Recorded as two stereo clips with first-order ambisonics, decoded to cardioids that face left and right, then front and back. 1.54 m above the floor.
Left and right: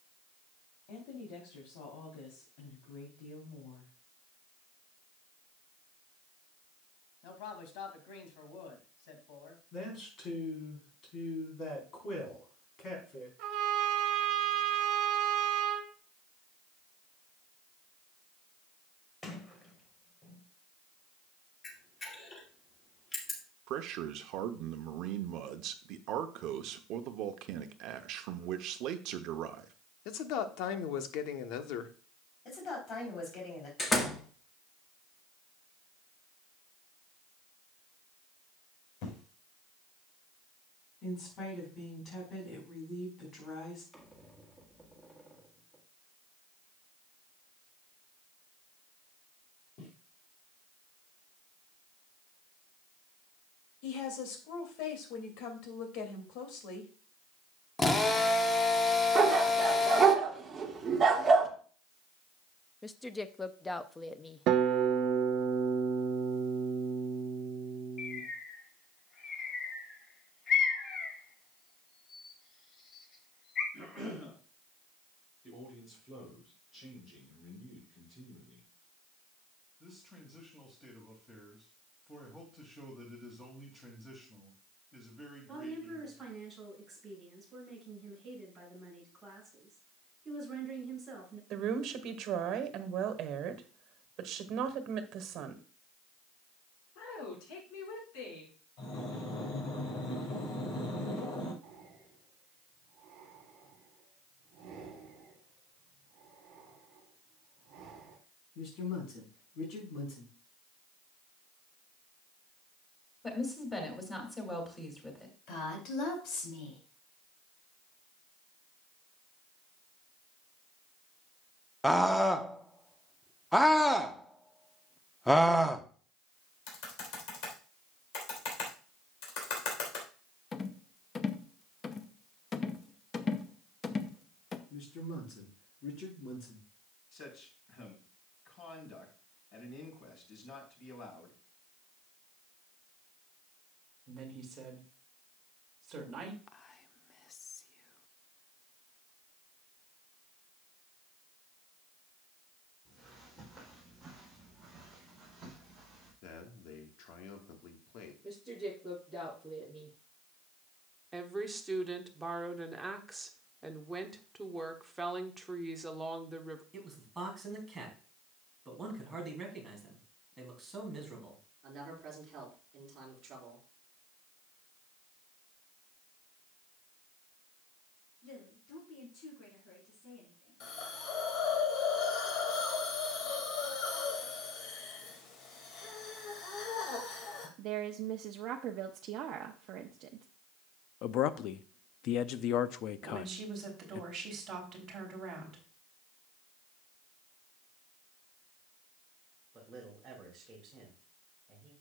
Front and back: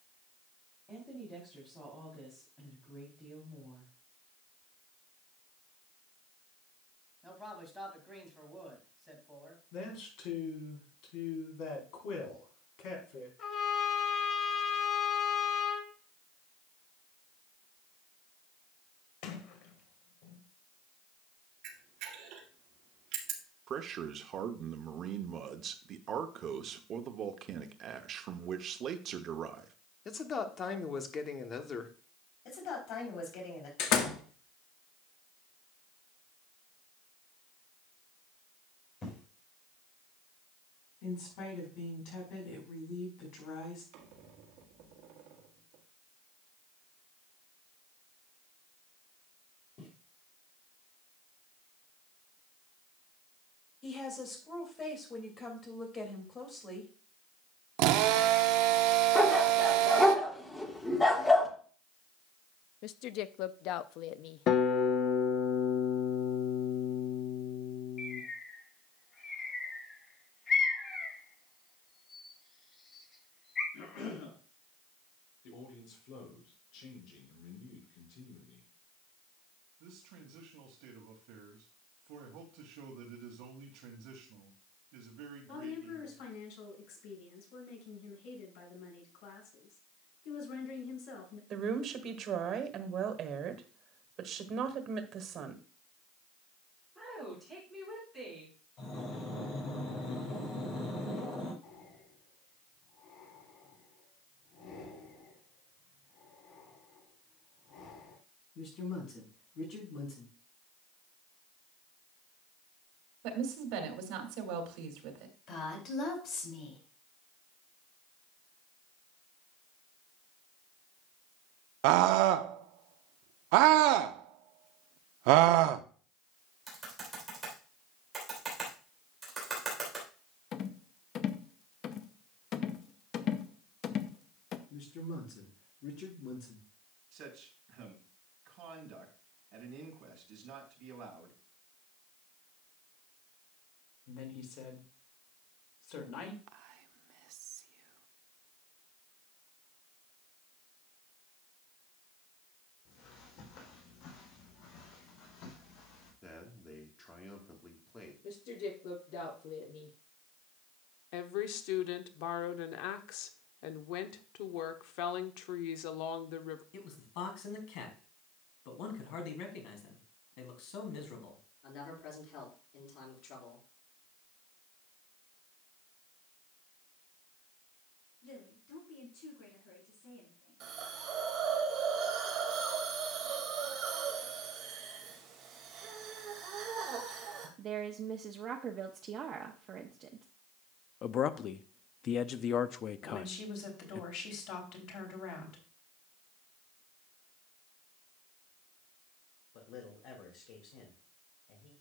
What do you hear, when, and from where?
0.9 s a woman speaking: 85° left, 3.5 m
7.2 s a man speaking: 85° left, 2.5 m
9.7 s a man speaking: 30° left, 4 m
13.4 s a trumpet: 55° right, 1.7 m
19.2 s a sliding door: 15° left, 1.7 m
21.6 s a camera shutter: 155° left, 2.5 m
23.7 s a man speaking: 125° right, 0.8 m
30.1 s a woman speaking: 65° left, 1.0 m
32.5 s a woman speaking: 35° left, 4 m
33.8 s a door slam: 15° left, 1.5 m
39.0 s an explosion: 70° left, 4 m
41.0 s a woman speaking: 30° left, 5 m
43.9 s a squeak: 175° left, 1.6 m
49.8 s footsteps: 50° left, 3.5 m
53.8 s a woman speaking: 70° left, 2.5 m
57.8 s a drill: 165° left, 0.9 m
59.1 s a dog barking: 70° right, 1.1 m
62.8 s a woman speaking: 10° left, 0.5 m
64.5 s a guitar: 45° right, 0.9 m
68.0 s a bird: 55° left, 1.6 m
73.7 s a cough: 15° left, 6.5 m
75.4 s a man speaking: 20° left, 6 m
79.8 s a man speaking: 170° left, 1.8 m
85.5 s a woman speaking: 5° right, 5 m
91.5 s a woman speaking: 130° right, 1.3 m
97.0 s a woman speaking: 90° left, 5 m
98.8 s breathing: 50° left, 4.5 m
101.6 s breathing: 45° right, 3.5 m
108.5 s a man speaking: 50° left, 5 m
113.2 s a woman speaking: 170° left, 2.5 m
115.5 s a woman speaking: 50° left, 3.5 m
121.8 s a scream: 175° left, 0.7 m
126.7 s typing on a keyboard: 100° left, 3.5 m
130.5 s a rattle: 30° left, 0.6 m
134.7 s a man speaking: 40° left, 4 m
137.1 s a man speaking: 130° left, 4 m
144.1 s a woman speaking: 30° right, 2.5 m
146.5 s whispering: 155° left, 0.6 m
152.8 s footsteps: 5° left, 4.5 m; by 156.1 s 10° right, 5.5 m
156.2 s a man speaking: 75° left, 1.5 m
158.2 s a woman speaking: 10° left, 6.5 m
161.1 s a woman speaking: 5° right, 1.0 m
166.7 s a man speaking: 5° right, 3 m
171.6 s a man speaking: 30° right, 4.5 m
178.2 s a woman speaking: 35° left, 4.5 m
180.6 s a hiss: 130° left, 2 m
187.6 s a woman speaking: 125° right, 0.7 m
191.0 s a man speaking: 55° left, 0.5 m
193.0 s a woman speaking: 25° right, 3.5 m
199.5 s a man speaking: 15° right, 2.5 m